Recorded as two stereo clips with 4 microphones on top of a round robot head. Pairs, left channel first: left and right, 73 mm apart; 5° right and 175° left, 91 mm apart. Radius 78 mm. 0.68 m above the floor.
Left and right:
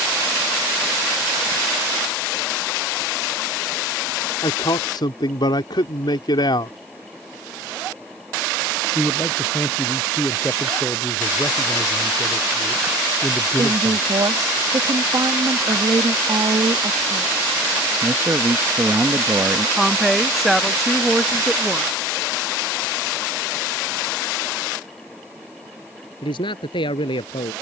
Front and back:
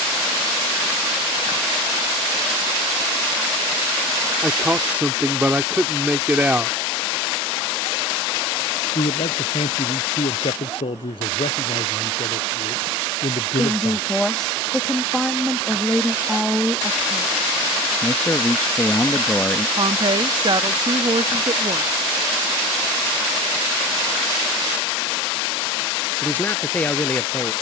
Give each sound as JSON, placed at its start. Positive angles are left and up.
{"t": 4.4, "sound": "a man speaking", "azimuth_deg": 105}
{"t": 8.9, "sound": "a man speaking", "azimuth_deg": 25}
{"t": 13.6, "sound": "a woman speaking", "azimuth_deg": -90}
{"t": 18.0, "sound": "a man speaking", "azimuth_deg": -55}
{"t": 19.8, "sound": "a woman speaking", "azimuth_deg": 180}
{"t": 26.2, "sound": "a man speaking", "azimuth_deg": 70}